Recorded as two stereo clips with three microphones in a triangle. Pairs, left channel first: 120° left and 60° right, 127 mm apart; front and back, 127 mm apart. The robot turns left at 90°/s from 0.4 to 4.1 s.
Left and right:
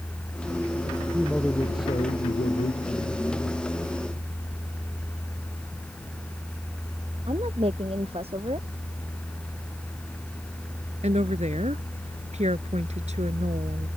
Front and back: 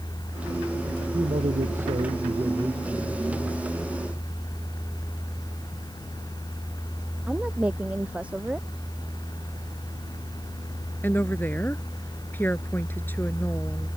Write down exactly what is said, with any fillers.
Another good save, you good. I'm not making any fuss over it. And over there, Pierre pointed to a knoll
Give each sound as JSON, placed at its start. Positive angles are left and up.
{"t": 1.1, "sound": "a man speaking", "azimuth_deg": -130}
{"t": 7.3, "sound": "a woman speaking", "azimuth_deg": -100}
{"t": 11.0, "sound": "a woman speaking", "azimuth_deg": -75}